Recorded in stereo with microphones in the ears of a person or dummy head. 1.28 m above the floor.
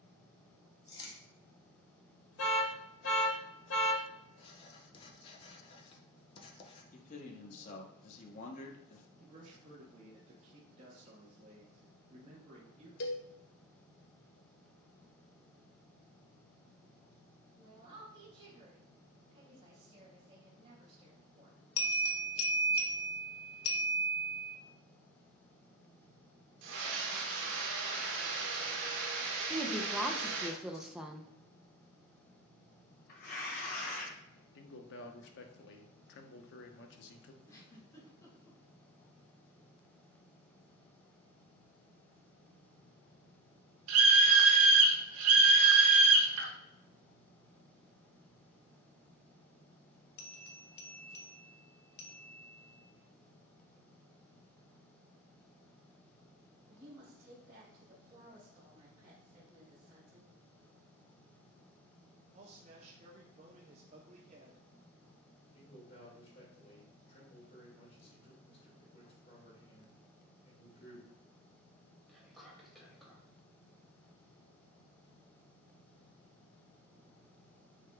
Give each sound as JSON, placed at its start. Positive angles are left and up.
{"t": 0.9, "sound": "a crack", "side_deg": 25, "distance_m": 1.4}
{"t": 2.4, "sound": "an alarm", "side_deg": 80, "distance_m": 1.6}
{"t": 4.4, "sound": "writing", "side_deg": 30, "distance_m": 0.8}
{"t": 6.9, "sound": "a man speaking", "side_deg": 45, "distance_m": 1.0}
{"t": 9.2, "sound": "a man speaking", "side_deg": -35, "distance_m": 0.9}
{"t": 13.0, "sound": "a cowbell", "side_deg": 55, "distance_m": 0.7}
{"t": 17.6, "sound": "a woman speaking", "side_deg": -25, "distance_m": 2.5}
{"t": 21.8, "sound": "a bell", "side_deg": 65, "distance_m": 1.1}
{"t": 26.6, "sound": "a scream", "side_deg": -70, "distance_m": 1.6}
{"t": 29.5, "sound": "a woman speaking", "side_deg": 0, "distance_m": 0.5}
{"t": 33.1, "sound": "tearing paper", "side_deg": 70, "distance_m": 2.5}
{"t": 34.5, "sound": "a man speaking", "side_deg": 60, "distance_m": 0.8}
{"t": 37.5, "sound": "a giggle", "side_deg": 20, "distance_m": 1.4}
{"t": 43.9, "sound": "a scream", "side_deg": -85, "distance_m": 1.1}
{"t": 50.2, "sound": "a bell", "side_deg": 55, "distance_m": 0.7}
{"t": 56.7, "sound": "a woman speaking", "side_deg": -20, "distance_m": 2.0}
{"t": 62.3, "sound": "a man speaking", "side_deg": -35, "distance_m": 0.6}
{"t": 65.5, "sound": "a man speaking", "side_deg": 45, "distance_m": 2.0}
{"t": 72.1, "sound": "whispering", "side_deg": 5, "distance_m": 2.0}